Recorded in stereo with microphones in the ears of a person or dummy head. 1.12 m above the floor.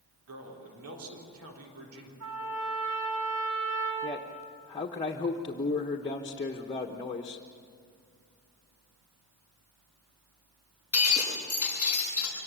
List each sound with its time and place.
0.3 s a man speaking: 80° right, 4 m
2.2 s a trumpet: 60° right (ahead or behind), 7 m
4.0 s a man speaking: 20° left (ahead or behind), 1.1 m
10.9 s breaking glass: 10° right (ahead or behind), 7.5 m